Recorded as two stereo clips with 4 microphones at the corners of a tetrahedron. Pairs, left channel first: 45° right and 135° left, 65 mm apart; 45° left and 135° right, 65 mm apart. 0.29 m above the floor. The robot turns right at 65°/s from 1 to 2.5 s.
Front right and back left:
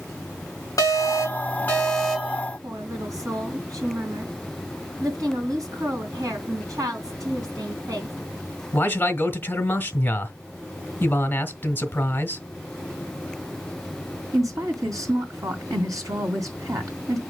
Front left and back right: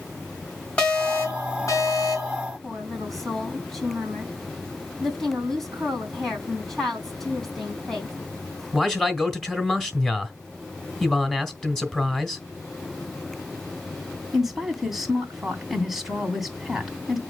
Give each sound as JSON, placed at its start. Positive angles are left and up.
{"t": 0.8, "sound": "an alarm", "azimuth_deg": -25, "distance_m": 3.0}
{"t": 2.6, "sound": "a woman speaking", "azimuth_deg": 120, "distance_m": 3.0}
{"t": 8.7, "sound": "a man speaking", "azimuth_deg": -30, "distance_m": 1.6}
{"t": 14.3, "sound": "a woman speaking", "azimuth_deg": 135, "distance_m": 2.5}